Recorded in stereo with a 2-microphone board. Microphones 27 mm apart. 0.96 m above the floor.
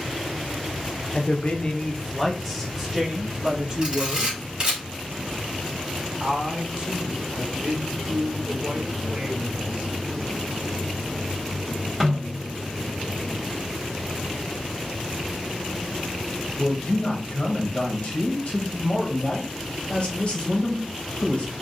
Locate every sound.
1.1 s a man speaking: 50° left (ahead or behind), 0.6 m; by 4.3 s 15° right (ahead or behind), 2 m
3.8 s a camera shutter: 30° right (ahead or behind), 2 m
6.2 s a man speaking: 45° right (ahead or behind), 1.3 m
12.0 s a snare drum: 5° right (ahead or behind), 1.7 m
16.6 s a man speaking: 45° left (ahead or behind), 0.9 m